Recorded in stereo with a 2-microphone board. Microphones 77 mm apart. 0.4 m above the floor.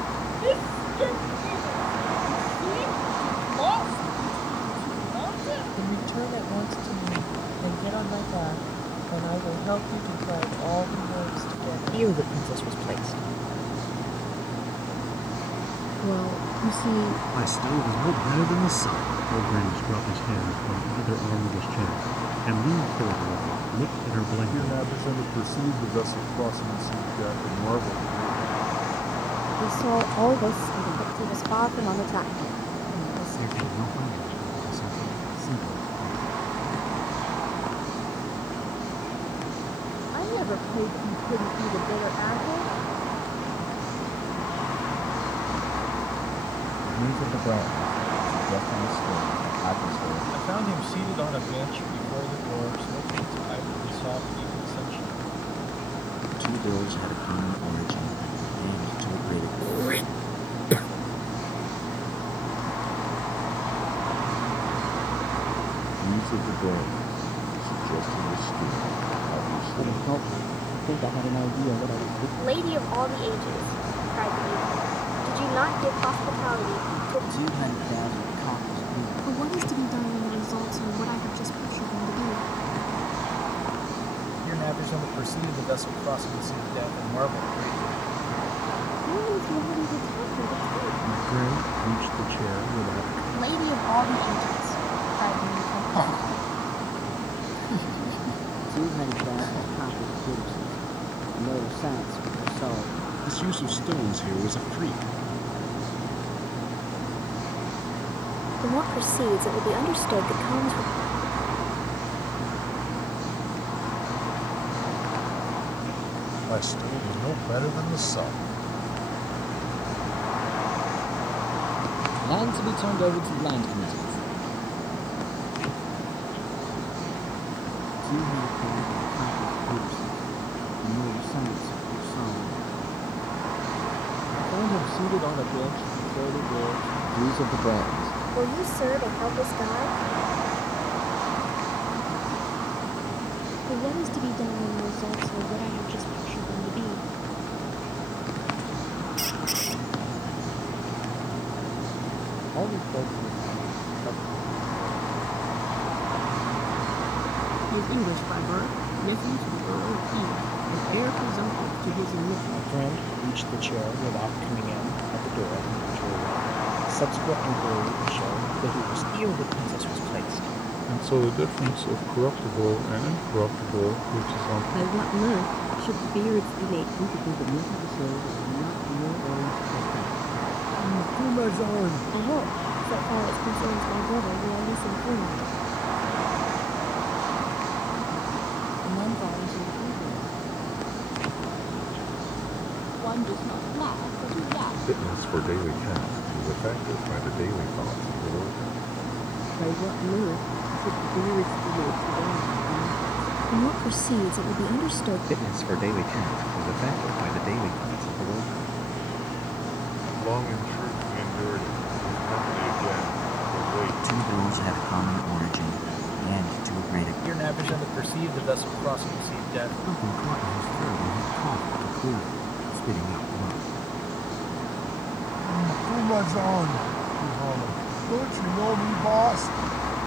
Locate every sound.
0.4 s a shout: 15° right (ahead or behind); by 5.7 s centre (ahead or behind)
5.8 s a woman speaking: 60° left (ahead or behind)
11.9 s a man speaking: 10° left (ahead or behind)
16.0 s a woman speaking: 80° left
17.3 s a man speaking: 45° left (ahead or behind)
19.3 s a man speaking: 5° right (ahead or behind)
24.5 s a man speaking: 40° left (ahead or behind)
29.6 s a woman speaking: 60° left (ahead or behind)
33.4 s a man speaking: 50° left (ahead or behind)
40.1 s a woman speaking: 70° left (ahead or behind)
46.9 s a man speaking: 55° left (ahead or behind)
50.3 s a man speaking: 5° left (ahead or behind)
56.4 s a man speaking: 75° left (ahead or behind)
59.6 s throat clearing: 20° left (ahead or behind)
65.9 s a man speaking: 80° left
69.8 s a woman speaking: 80° left
72.4 s a woman speaking: 20° right (ahead or behind)
77.3 s a man speaking: 65° left (ahead or behind)
79.3 s a woman speaking: 45° left (ahead or behind)
84.5 s a man speaking: 50° right (ahead or behind)
89.1 s a woman speaking: 45° left (ahead or behind)
91.0 s a man speaking: 30° right (ahead or behind)
93.3 s a woman speaking: 55° left (ahead or behind)
95.9 s laughter: 70° left (ahead or behind)
98.7 s a man speaking: 5° left (ahead or behind)
103.2 s a man speaking: 10° right (ahead or behind)
108.6 s a woman speaking: 20° right (ahead or behind)
116.5 s a man speaking: 60° left (ahead or behind)
122.2 s a man speaking: 85° left
128.0 s a man speaking: 70° left (ahead or behind)
134.4 s a man speaking: 70° left (ahead or behind)
137.0 s a man speaking: 70° left (ahead or behind)
138.3 s a woman speaking: 45° right (ahead or behind)
143.7 s a woman speaking: 5° left (ahead or behind)
149.2 s a squeak: centre (ahead or behind)
152.6 s a man speaking: 40° left (ahead or behind)
157.7 s a man speaking: 55° right (ahead or behind)
162.5 s a man speaking: centre (ahead or behind)
169.1 s a man speaking: 15° right (ahead or behind)
170.9 s a man speaking: 10° right (ahead or behind)
174.7 s a woman speaking: centre (ahead or behind)
177.0 s a man speaking: 65° left (ahead or behind)
180.8 s a man speaking: 30° left (ahead or behind)
182.1 s a woman speaking: 75° left (ahead or behind)
188.8 s a woman speaking: 60° left (ahead or behind)
193.0 s a woman speaking: 70° left (ahead or behind)
194.9 s a man speaking: 25° left (ahead or behind)
199.6 s a woman speaking: 35° left (ahead or behind)
203.5 s a woman speaking: 80° left
205.3 s a man speaking: 10° right (ahead or behind)
210.2 s a man speaking: 20° left (ahead or behind)
214.0 s a man speaking: 40° left (ahead or behind)
217.2 s a man speaking: 20° right (ahead or behind)
219.9 s a man speaking: 30° left (ahead or behind)
225.4 s a man speaking: 45° right (ahead or behind)